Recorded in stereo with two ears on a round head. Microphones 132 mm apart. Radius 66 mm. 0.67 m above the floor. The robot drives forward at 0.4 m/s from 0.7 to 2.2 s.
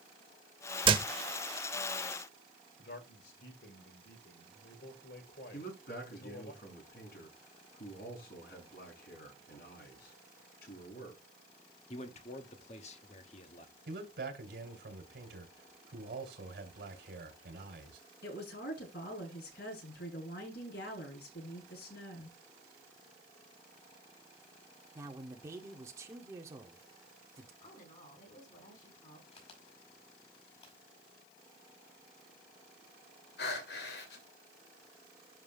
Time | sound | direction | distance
0.8 | a thud | 35° right (ahead or behind) | 0.7 m
2.8 | a man speaking | 70° left (ahead or behind) | 3 m
5.5 | a man speaking | 65° left (ahead or behind) | 6.5 m
11.9 | a man speaking | 45° left (ahead or behind) | 1.2 m
13.9 | a man speaking | 65° right (ahead or behind) | 3 m
18.2 | a woman speaking | 70° left (ahead or behind) | 6.5 m
24.9 | a man speaking | 20° right (ahead or behind) | 1.8 m
27.6 | a woman speaking | 55° left (ahead or behind) | 5.5 m
29.3 | a crack | 45° left (ahead or behind) | 5.5 m
33.4 | breathing | 70° left (ahead or behind) | 2 m